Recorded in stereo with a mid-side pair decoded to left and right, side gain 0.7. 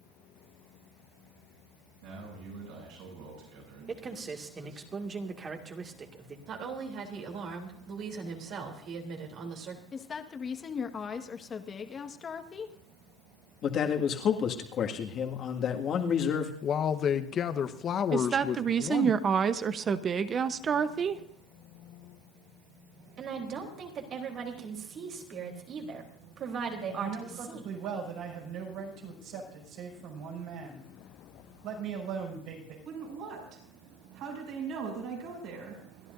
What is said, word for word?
Now you and I shall dwell together. It consists in expunging the characteristic of the... Not only had he alarmed Louise and himself, he admitted on the circuit... Is that the reason your eyes are so big? Asked Dorothy. But that it was hopeless to question him on that one reserve... While they gather flowers... Is that the reason one... your eyes are so big? Asked Dorothy. And I don't think that everybody can see spirits either, provided they aren't to see. I know perfectly well that I have no right to accept it, save from one man. Let me alone, Big-Big. Wouldn't what? How do they know that I go there?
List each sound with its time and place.
2.0 s a man speaking: 65° right, 8.5 m
3.9 s a man speaking: 30° right, 2 m
6.5 s a woman speaking: 55° right, 3.5 m
9.9 s a woman speaking: 30° left, 1.6 m
13.6 s a man speaking: 45° left, 2 m
16.6 s a man speaking: 40° left, 1.1 m
18.1 s a woman speaking: 35° right, 1.0 m
23.2 s a woman speaking: 45° right, 3.5 m
27.0 s a man speaking: 65° right, 6.5 m
32.9 s a woman speaking: 60° right, 7 m